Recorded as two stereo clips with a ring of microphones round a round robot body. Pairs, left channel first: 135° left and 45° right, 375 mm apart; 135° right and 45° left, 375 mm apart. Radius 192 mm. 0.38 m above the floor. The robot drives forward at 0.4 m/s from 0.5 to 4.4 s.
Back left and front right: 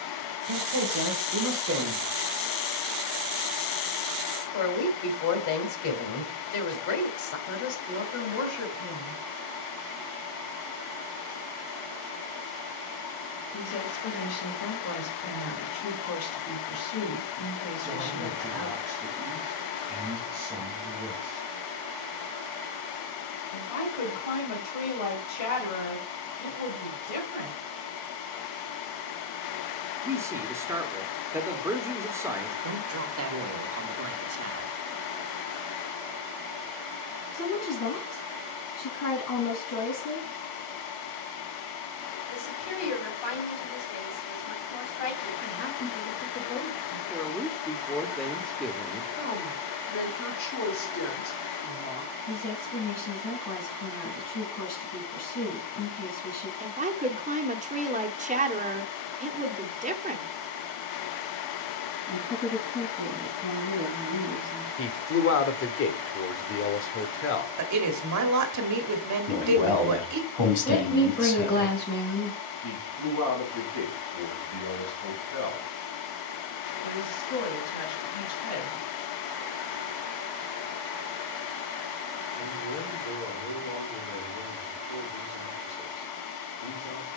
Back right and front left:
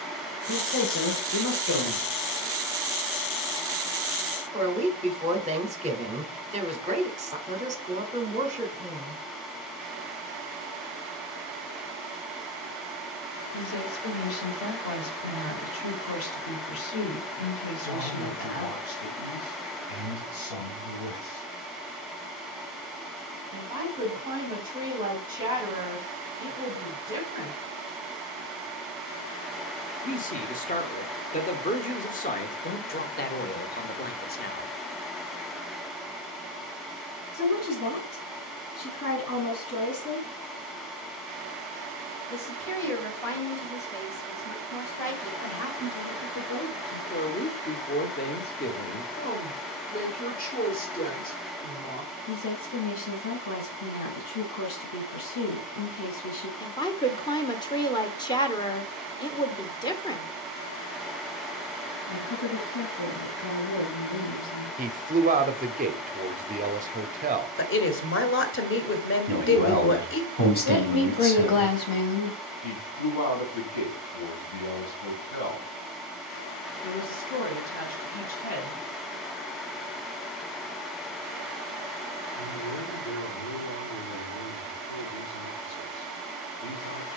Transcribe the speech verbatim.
Okay, Jeff, you must join us. For a week before Thanksgiving, there was great excitement. Let us go up and worship him. These explanations likewise point out the true course to be pursued in case we should get to Alex the East and some of the West. If I could climb a tree like Chatterer, it would be different. We see, to start with, that the versions of science don't drop that oil on the blankets now. So much as that? She cried almost joyously. The superior refinement of his face was much more striking. I happened to look at the boat. For a week before Thanksgiving. Oh, make your choice, Dent, Uma. These explanations likewise point out the true course to be pursued in case we should... If I could climb a tree like Chatterer, it would be different. We covered it carefully with dry wood and leaves. And... He flew out of the gate towards the Ellis Hotel. It is my lot to meet with men who did well, what equal. Let me bring a glass, Mary. He flew out of the gate towards the Ellis Hotel. There was a story attached to each head. In the rain, there are no longer men known to kill these officers. These officers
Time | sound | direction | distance
0.5 | a man speaking | 75° right | 1.7 m
4.5 | a woman speaking | 115° left | 1.6 m
7.5 | a woman speaking | 110° left | 1.7 m
13.5 | a woman speaking | straight behind | 2.5 m
17.8 | a man speaking | 125° right | 3 m
23.5 | a woman speaking | 125° left | 3 m
30.0 | a man speaking | 115° right | 1.0 m
32.6 | a man speaking | 80° right | 1.0 m
37.3 | a woman speaking | 170° left | 5.5 m
42.3 | a woman speaking | 145° left | 3.5 m
45.4 | a woman speaking | 175° right | 2 m
47.1 | a woman speaking | 140° right | 1.0 m
49.1 | a woman speaking | 170° left | 1.8 m
52.3 | a woman speaking | straight behind | 4.5 m
56.6 | a woman speaking | 75° right | 1.0 m
62.1 | a woman speaking | 160° right | 5 m
64.8 | a man speaking | 100° left | 0.9 m
67.6 | a woman speaking | 80° right | 1.4 m
69.3 | a man speaking | 160° left | 3 m
70.7 | a woman speaking | 160° right | 2.5 m
72.6 | a man speaking | 175° right | 3.5 m
76.8 | a woman speaking | 155° left | 3.5 m
82.4 | a man speaking | straight behind | 5.5 m